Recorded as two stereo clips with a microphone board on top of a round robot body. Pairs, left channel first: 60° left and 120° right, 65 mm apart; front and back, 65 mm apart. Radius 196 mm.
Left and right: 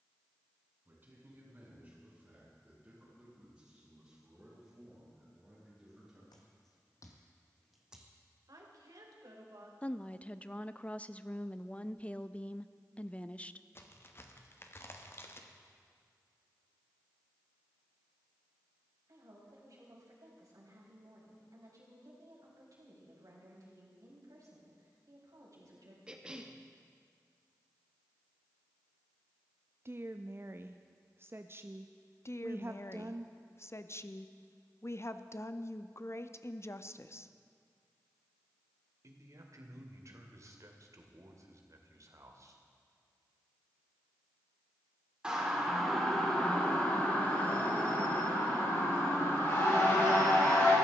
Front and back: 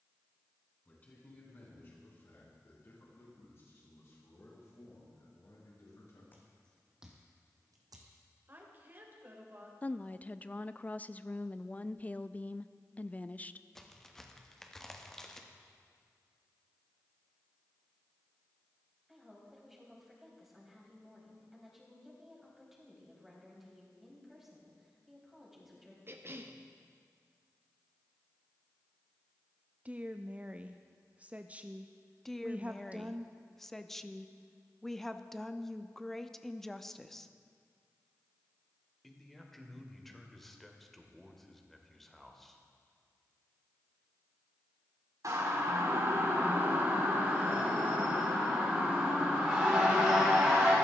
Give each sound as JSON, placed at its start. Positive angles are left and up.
{"t": 0.8, "sound": "a man speaking", "azimuth_deg": -60, "distance_m": 5.5}
{"t": 6.3, "sound": "footsteps", "azimuth_deg": 60, "distance_m": 1.6}
{"t": 8.5, "sound": "a woman speaking", "azimuth_deg": -125, "distance_m": 3.0}
{"t": 9.8, "sound": "a woman speaking", "azimuth_deg": 25, "distance_m": 0.7}
{"t": 13.8, "sound": "a crack", "azimuth_deg": 80, "distance_m": 1.7}
{"t": 19.1, "sound": "a woman speaking", "azimuth_deg": -95, "distance_m": 4.5}
{"t": 26.1, "sound": "a cough", "azimuth_deg": 175, "distance_m": 1.3}
{"t": 29.9, "sound": "a woman speaking", "azimuth_deg": -125, "distance_m": 0.8}
{"t": 32.2, "sound": "a woman speaking", "azimuth_deg": 85, "distance_m": 0.9}
{"t": 39.0, "sound": "a man speaking", "azimuth_deg": -85, "distance_m": 2.0}
{"t": 45.2, "sound": "a siren", "azimuth_deg": 165, "distance_m": 3.0}